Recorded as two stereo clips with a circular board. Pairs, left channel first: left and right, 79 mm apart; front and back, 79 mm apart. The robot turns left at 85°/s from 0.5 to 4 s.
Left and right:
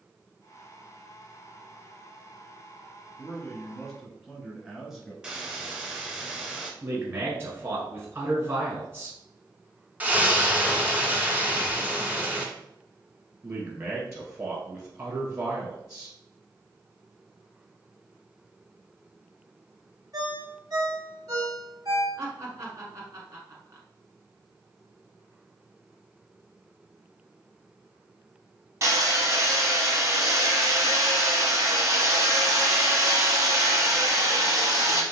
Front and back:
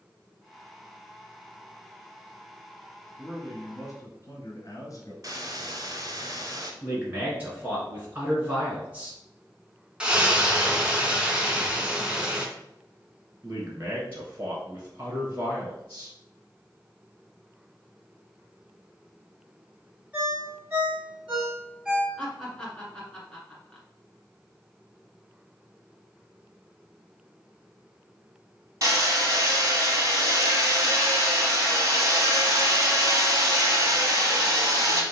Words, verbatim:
Surely you must have plundered Asgard. Ligmegta fought with utter violence. Ligmegta fought with utter violence.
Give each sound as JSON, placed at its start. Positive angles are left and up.
{"t": 3.2, "sound": "a man speaking", "azimuth_deg": 65, "distance_m": 1.5}
{"t": 5.2, "sound": "a hiss", "azimuth_deg": -165, "distance_m": 0.9}
{"t": 6.8, "sound": "a man speaking", "azimuth_deg": -125, "distance_m": 1.7}
{"t": 10.0, "sound": "a splash", "azimuth_deg": -125, "distance_m": 0.9}
{"t": 13.4, "sound": "a man speaking", "azimuth_deg": -130, "distance_m": 1.5}
{"t": 20.1, "sound": "a ringtone", "azimuth_deg": -110, "distance_m": 1.7}
{"t": 22.2, "sound": "laughter", "azimuth_deg": -70, "distance_m": 1.6}
{"t": 28.8, "sound": "hammering", "azimuth_deg": -135, "distance_m": 1.6}